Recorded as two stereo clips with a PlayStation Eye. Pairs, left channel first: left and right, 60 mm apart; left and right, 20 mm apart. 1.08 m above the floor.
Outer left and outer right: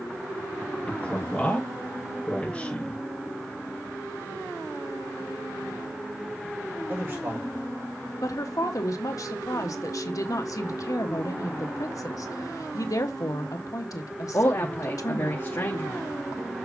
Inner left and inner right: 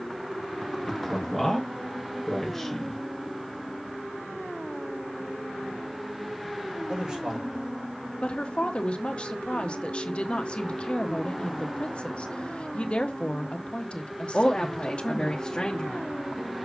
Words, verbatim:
Papa? Where is she? Mother's fault. But her father was much surprised that she did not seem to care about any of the princes. He therefore appointed a All our plays are very strange.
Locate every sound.
0.9 s a man speaking: 25° left (ahead or behind), 5.5 m
6.9 s a man speaking: 40° right (ahead or behind), 6 m
8.2 s a woman speaking: 70° left (ahead or behind), 1.5 m
14.3 s a woman speaking: 55° left (ahead or behind), 1.2 m